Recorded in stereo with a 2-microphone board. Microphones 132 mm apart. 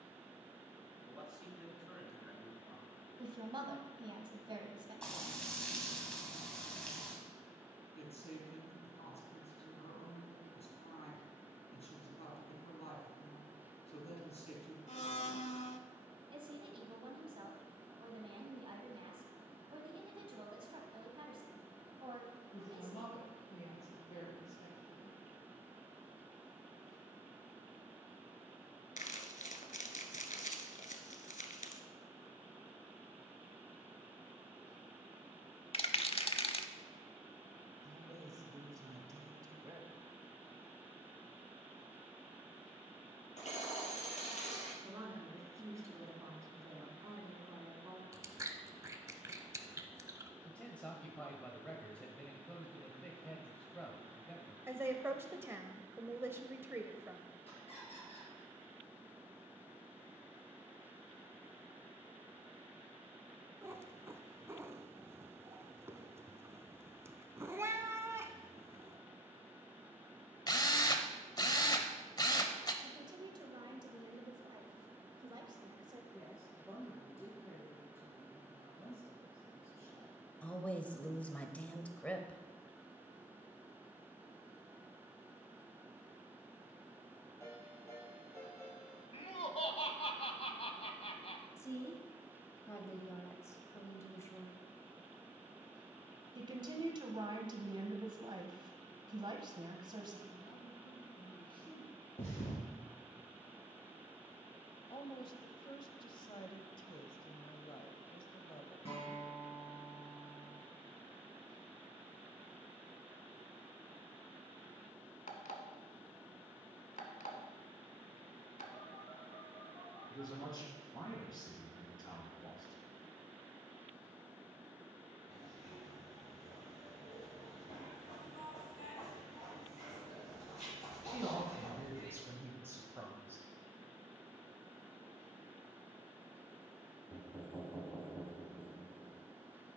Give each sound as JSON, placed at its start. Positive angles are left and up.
{"t": 1.1, "sound": "a man speaking", "side_deg": -10, "distance_m": 3.5}
{"t": 3.2, "sound": "a woman speaking", "side_deg": -40, "distance_m": 1.7}
{"t": 5.0, "sound": "frying", "side_deg": 5, "distance_m": 2.5}
{"t": 8.0, "sound": "a woman speaking", "side_deg": 55, "distance_m": 3.0}
{"t": 14.9, "sound": "a blender", "side_deg": 60, "distance_m": 0.7}
{"t": 16.3, "sound": "a woman speaking", "side_deg": -40, "distance_m": 2.0}
{"t": 22.5, "sound": "a woman speaking", "side_deg": 50, "distance_m": 5.5}
{"t": 29.0, "sound": "crumpling", "side_deg": 80, "distance_m": 1.1}
{"t": 35.7, "sound": "a rattle", "side_deg": 45, "distance_m": 0.6}
{"t": 37.8, "sound": "a woman speaking", "side_deg": -25, "distance_m": 1.7}
{"t": 43.4, "sound": "hammering", "side_deg": 65, "distance_m": 3.0}
{"t": 44.8, "sound": "a woman speaking", "side_deg": -25, "distance_m": 2.5}
{"t": 48.1, "sound": "chewing", "side_deg": -25, "distance_m": 0.8}
{"t": 50.5, "sound": "a man speaking", "side_deg": 10, "distance_m": 1.3}
{"t": 54.7, "sound": "a woman speaking", "side_deg": -20, "distance_m": 0.9}
{"t": 57.5, "sound": "laughter", "side_deg": 50, "distance_m": 5.0}
{"t": 63.6, "sound": "a cat meowing", "side_deg": -20, "distance_m": 0.8}
{"t": 70.5, "sound": "a drill", "side_deg": 30, "distance_m": 1.0}
{"t": 72.8, "sound": "a woman speaking", "side_deg": -35, "distance_m": 1.6}
{"t": 76.1, "sound": "a woman speaking", "side_deg": 20, "distance_m": 5.5}
{"t": 80.4, "sound": "a woman speaking", "side_deg": 10, "distance_m": 1.0}
{"t": 87.4, "sound": "a ringtone", "side_deg": 20, "distance_m": 5.5}
{"t": 89.1, "sound": "laughter", "side_deg": 50, "distance_m": 1.4}
{"t": 91.6, "sound": "a woman speaking", "side_deg": 20, "distance_m": 1.5}
{"t": 96.3, "sound": "a woman speaking", "side_deg": -35, "distance_m": 1.7}
{"t": 100.3, "sound": "a man speaking", "side_deg": 40, "distance_m": 4.0}
{"t": 102.2, "sound": "a thud", "side_deg": 60, "distance_m": 4.0}
{"t": 104.9, "sound": "a woman speaking", "side_deg": 40, "distance_m": 1.2}
{"t": 108.8, "sound": "a guitar", "side_deg": 50, "distance_m": 5.0}
{"t": 115.3, "sound": "an alarm clock", "side_deg": 75, "distance_m": 1.2}
{"t": 118.7, "sound": "a phone buzzing", "side_deg": 25, "distance_m": 5.0}
{"t": 120.1, "sound": "a man speaking", "side_deg": 30, "distance_m": 5.0}
{"t": 125.3, "sound": "a zipper", "side_deg": 60, "distance_m": 5.5}
{"t": 131.1, "sound": "a woman speaking", "side_deg": -15, "distance_m": 1.5}
{"t": 137.1, "sound": "knocking", "side_deg": 10, "distance_m": 1.3}